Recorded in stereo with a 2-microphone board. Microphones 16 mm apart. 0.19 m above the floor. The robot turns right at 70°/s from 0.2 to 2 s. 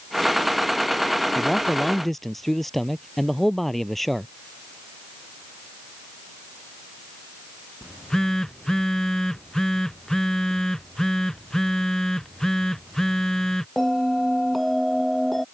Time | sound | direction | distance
1.4 | a man speaking | 120° left | ?
7.8 | a phone buzzing | 35° left (ahead or behind) | ?
13.8 | a bell | 10° left (ahead or behind) | ?